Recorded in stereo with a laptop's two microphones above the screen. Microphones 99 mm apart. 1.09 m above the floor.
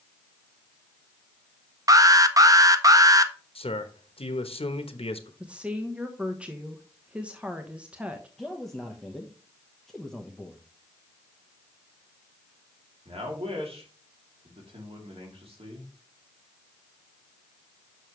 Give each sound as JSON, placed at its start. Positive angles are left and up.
{"t": 1.9, "sound": "an alarm", "side_deg": -35, "distance_m": 0.5}
{"t": 3.5, "sound": "a man speaking", "side_deg": 80, "distance_m": 1.0}
{"t": 5.4, "sound": "a woman speaking", "side_deg": -15, "distance_m": 1.1}
{"t": 8.4, "sound": "a man speaking", "side_deg": 0, "distance_m": 1.1}
{"t": 13.1, "sound": "a man speaking", "side_deg": -80, "distance_m": 2.5}